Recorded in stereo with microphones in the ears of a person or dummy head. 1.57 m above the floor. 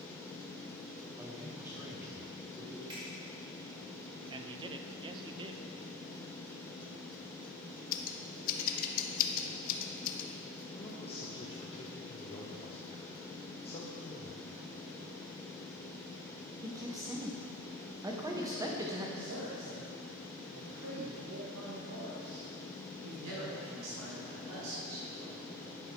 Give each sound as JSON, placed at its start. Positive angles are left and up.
{"t": 1.2, "sound": "a man speaking", "side_deg": -10, "distance_m": 1.2}
{"t": 2.9, "sound": "a finger snap", "side_deg": -25, "distance_m": 2.5}
{"t": 4.3, "sound": "a man speaking", "side_deg": -25, "distance_m": 0.5}
{"t": 7.9, "sound": "scissors", "side_deg": 45, "distance_m": 0.7}
{"t": 10.8, "sound": "a man speaking", "side_deg": 25, "distance_m": 0.6}
{"t": 16.6, "sound": "a woman speaking", "side_deg": -15, "distance_m": 0.9}
{"t": 19.2, "sound": "a man speaking", "side_deg": -90, "distance_m": 1.0}
{"t": 23.0, "sound": "a man speaking", "side_deg": -75, "distance_m": 2.0}